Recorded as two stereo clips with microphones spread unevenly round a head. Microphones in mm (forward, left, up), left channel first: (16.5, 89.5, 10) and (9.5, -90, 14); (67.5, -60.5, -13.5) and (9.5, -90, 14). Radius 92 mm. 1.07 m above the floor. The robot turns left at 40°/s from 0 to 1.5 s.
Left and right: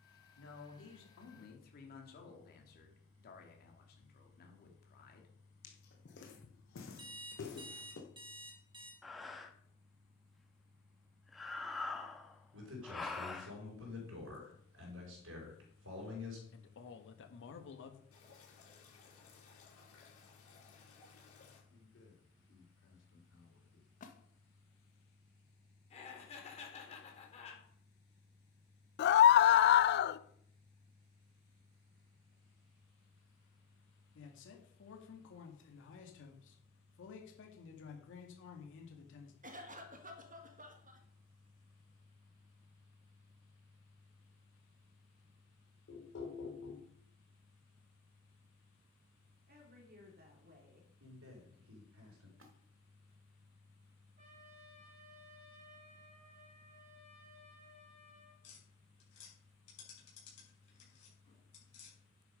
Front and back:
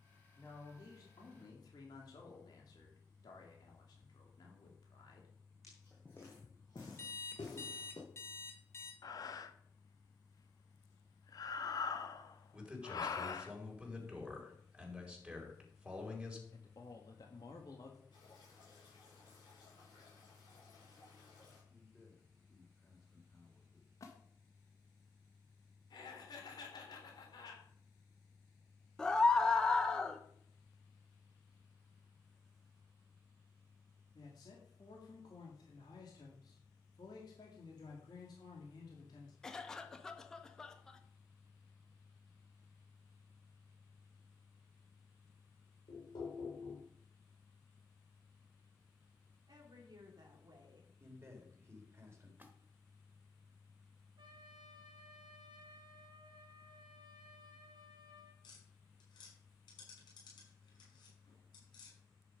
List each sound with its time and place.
0.4 s a man speaking: 95° left, 3 m; by 5.3 s 50° left, 3 m
5.6 s footsteps: 130° left, 2.5 m; by 8.0 s 65° left, 3.5 m
7.0 s an alarm clock: 30° right, 1.9 m
9.0 s breathing: 5° right, 1.1 m
12.5 s a man speaking: 80° right, 4.5 m
16.5 s a man speaking: 70° left, 1.5 m
18.1 s dripping: 80° left, 6.5 m
21.7 s a man speaking: 115° left, 3.5 m
24.0 s a splash: 45° left, 1.6 m
25.9 s laughter: 30° left, 4 m
29.0 s a scream: 95° left, 0.6 m
34.1 s a man speaking: 70° left, 1.8 m
39.4 s a cough: 45° right, 1.7 m
45.9 s knocking: 60° left, 3 m
49.5 s a woman speaking: 135° right, 3 m
51.0 s a man speaking: 105° right, 4 m
52.4 s a splash: 105° right, 1.5 m
54.2 s a trumpet: 145° right, 1.9 m
58.4 s tapping: 30° left, 6 m